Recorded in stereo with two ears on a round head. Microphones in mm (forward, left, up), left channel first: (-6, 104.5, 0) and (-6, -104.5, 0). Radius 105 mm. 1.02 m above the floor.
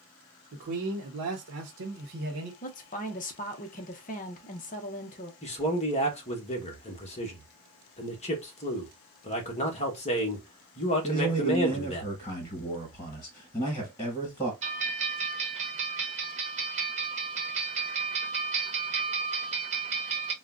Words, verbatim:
The queen at last asked him if he had any... Let's find a spot we can defend and settle into it. He swung the axe with vigor and precision, and the chips flew, but I could not help saying, you ought to make the man do that. It is only the men of her kind who war upon us, and I have ever thought...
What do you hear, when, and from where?
0.5 s a man speaking: 50° right (ahead or behind), 0.9 m; by 2.5 s 35° right (ahead or behind), 1.3 m
2.6 s a woman speaking: 35° left (ahead or behind), 0.8 m
5.4 s a man speaking: 30° left (ahead or behind), 1.1 m
11.0 s a man speaking: 20° left (ahead or behind), 1.2 m
14.6 s a bell: 30° right (ahead or behind), 0.8 m